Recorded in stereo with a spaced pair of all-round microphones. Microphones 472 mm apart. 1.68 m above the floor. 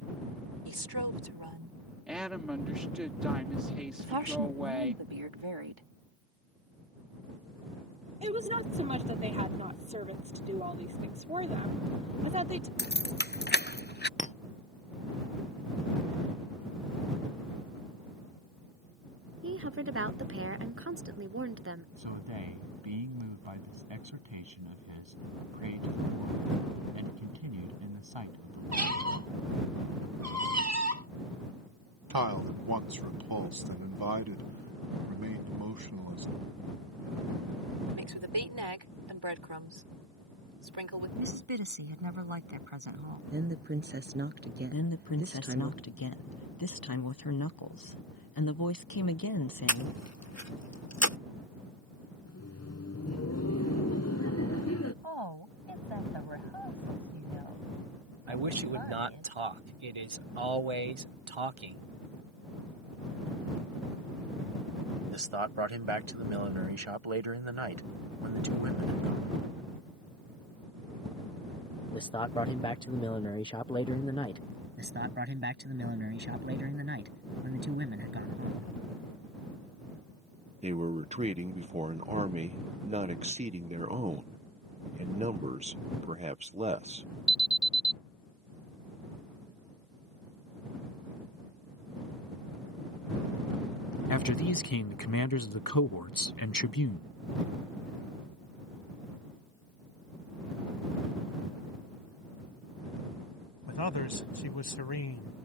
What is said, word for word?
He strove to run. Adam understood Dinah's haste to go away. The beard varied. It was not so much that they had not servants to do all these things for them, but that they... T- he hovered about the pair and constantly warned them. So they, being moved by this exhortation of his, prayed to the Lord, and it continued in the sight of the Lord. Kyle, at once repulsed and invited, remained motionless. Mix with a beaten egg and breadcrumbs. Sprinkle with... Missus Biddisy had never liked their present home. Then the princess knocked again. Then the princess this knocked with... again, this time with her knuckles. And the voice came again, saying... Oh, it's at the rehearsal, you know. I wish it would not talk. It is always talking. This thought brought him back to the millinery shop later in the night, when the two women had gone. This thought brought him back to the millinery shop later in the night. This thought brought him back to the millinery shop later in the night, when the two women had gone home. They were retreating before an army not exceeding their own, in numbers perhaps less. After these came the commanders of the cohorts and tribune. With others, she was serene,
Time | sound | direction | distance
0.7 | a woman speaking | 50° right (ahead or behind) | ?
2.1 | a woman speaking | centre (ahead or behind) | ?
4.0 | a woman speaking | 75° right (ahead or behind) | ?
8.2 | a woman speaking | 15° right (ahead or behind) | ?
12.8 | keys jangling | 20° left (ahead or behind) | ?
14.2 | a clink | 15° left (ahead or behind) | ?
19.4 | a woman speaking | 25° right (ahead or behind) | ?
22.0 | a man speaking | 70° right (ahead or behind) | ?
28.7 | a squeak | 35° right (ahead or behind) | ?
32.1 | a man speaking | 50° right (ahead or behind) | ?
37.9 | a woman speaking | 65° right (ahead or behind) | ?
41.2 | a woman speaking | 80° right | ?
43.3 | a woman speaking | 20° right (ahead or behind) | ?
44.7 | a woman speaking | 45° left (ahead or behind) | ?
49.7 | breathing | 35° left (ahead or behind) | ?
52.3 | laughter | 30° left (ahead or behind) | ?
55.0 | a woman speaking | 60° right (ahead or behind) | ?
58.3 | a man speaking | 75° right (ahead or behind) | ?
65.1 | a man speaking | 85° right | ?
71.9 | a man speaking | 10° left (ahead or behind) | ?
74.8 | a man speaking | 20° right (ahead or behind) | ?
80.6 | a man speaking | 15° right (ahead or behind) | ?
87.3 | an alarm | 50° right (ahead or behind) | ?
94.1 | a man speaking | 45° left (ahead or behind) | ?
103.7 | a man speaking | 55° left (ahead or behind) | ?